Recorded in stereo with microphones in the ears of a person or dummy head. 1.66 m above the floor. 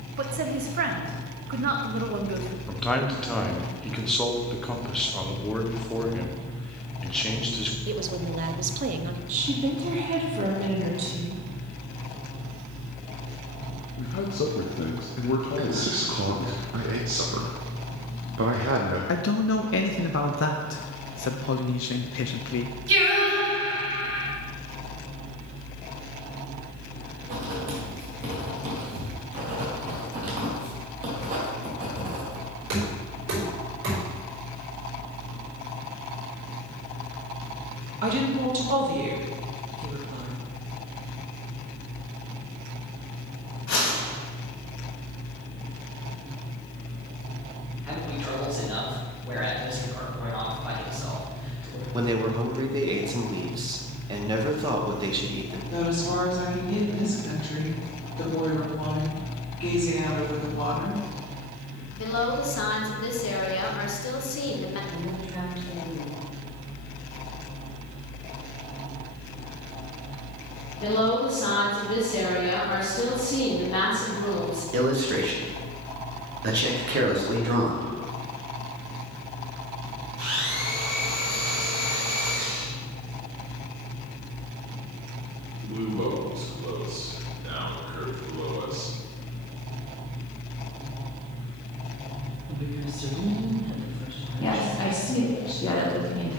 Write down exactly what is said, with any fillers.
But said his friend, could not the little one go through? From time to time, he consulted the compass on the board before him and changed his... It was when the lad was playing on... She bent her head for a minute or two. We've had supper, thanks, and we're told it's six o'clock. I ate supper, but I had no... I don't know anything about that, said Polynesia impatiently. I didn't want to bother you, he replied. Haven't we troubles enough? Whereat Mister Carp went off by himself. When they were hungry, they ate some leaves, and never thought what they should eat them. Not as far as I can get in this country, the boy replied, gazing out over the water. Below, the signs of this area are still seen in the around here. Below the signs of this area are still seen the massive rules. Illustration. A check carelessly drawn. Blue boat floats down the curve below us. Yes, I see it. She had it looking in.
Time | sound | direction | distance
0.2 | a woman speaking | 50° right (ahead or behind) | 0.7 m
2.7 | a man speaking | 5° left (ahead or behind) | 0.9 m
7.9 | a woman speaking | 45° right (ahead or behind) | 0.7 m
9.3 | a woman speaking | 40° right (ahead or behind) | 0.8 m
14.0 | a man speaking | 50° left (ahead or behind) | 0.6 m
15.6 | a man speaking | 60° right (ahead or behind) | 0.7 m
19.1 | a man speaking | 75° left (ahead or behind) | 0.5 m
22.9 | singing | 75° right (ahead or behind) | 3.5 m
27.2 | writing | 40° right (ahead or behind) | 2 m
32.7 | knocking | 70° right (ahead or behind) | 3 m
38.0 | a woman speaking | 45° right (ahead or behind) | 1.7 m
43.7 | a whoosh | 80° left | 2.5 m
47.8 | a man speaking | 5° right (ahead or behind) | 1.6 m
51.9 | a man speaking | 25° right (ahead or behind) | 1.0 m
55.7 | a woman speaking | 30° left (ahead or behind) | 3 m
62.0 | a woman speaking | 85° left | 1.2 m
64.9 | a woman speaking | 25° right (ahead or behind) | 1.7 m
70.8 | a woman speaking | 30° left (ahead or behind) | 1.8 m
74.7 | a man speaking | 55° right (ahead or behind) | 1.2 m
80.2 | a blender | 65° right (ahead or behind) | 3.5 m
85.6 | a man speaking | 80° right | 2.5 m
92.5 | a woman speaking | 30° right (ahead or behind) | 1.1 m
94.4 | a woman speaking | 25° left (ahead or behind) | 2.5 m